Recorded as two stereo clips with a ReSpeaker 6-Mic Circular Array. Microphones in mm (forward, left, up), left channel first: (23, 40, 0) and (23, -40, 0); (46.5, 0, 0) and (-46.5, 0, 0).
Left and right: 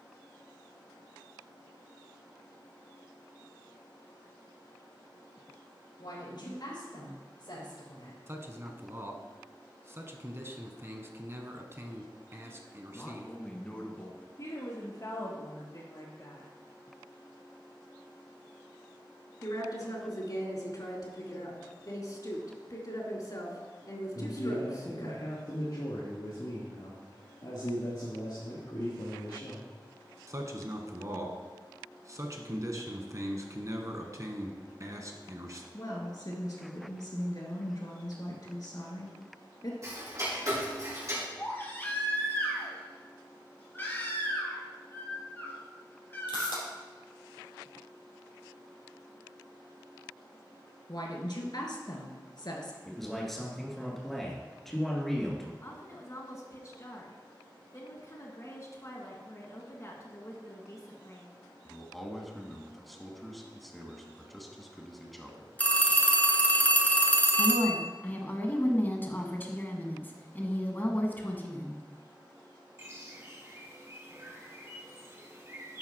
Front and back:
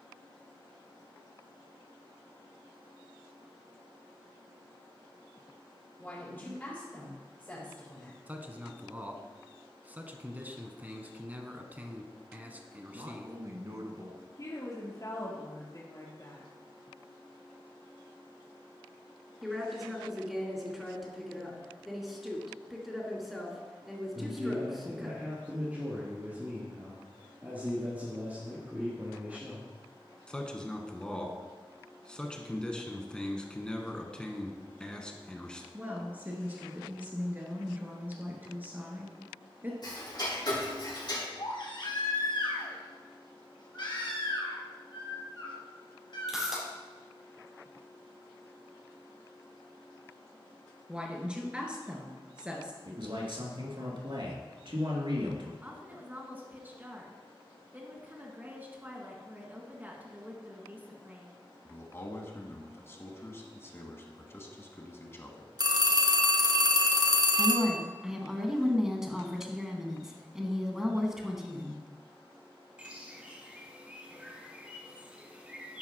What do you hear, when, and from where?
6.0 s a woman speaking: 70° left, 5 m
8.3 s a man speaking: 120° right, 1.2 m
12.9 s a man speaking: 155° left, 1.5 m
14.4 s a woman speaking: 50° left, 3.5 m
19.4 s a woman speaking: 90° left, 2.5 m
24.1 s a man speaking: 110° left, 3 m
30.3 s a man speaking: 75° right, 1.5 m
35.7 s a woman speaking: 115° left, 2.5 m
39.8 s ticking: 40° right, 4.5 m
41.4 s a baby crying: 30° left, 2 m
46.3 s a pop: 90° left, 4.5 m
50.9 s a woman speaking: 105° left, 2 m
52.9 s a man speaking: 175° left, 2.5 m
55.6 s a woman speaking: 120° left, 1.8 m
61.6 s a man speaking: straight ahead, 1.7 m
65.6 s a phone ringing: 155° left, 1.3 m
67.4 s a woman speaking: 105° left, 1.5 m
72.8 s a bird: 115° right, 1.7 m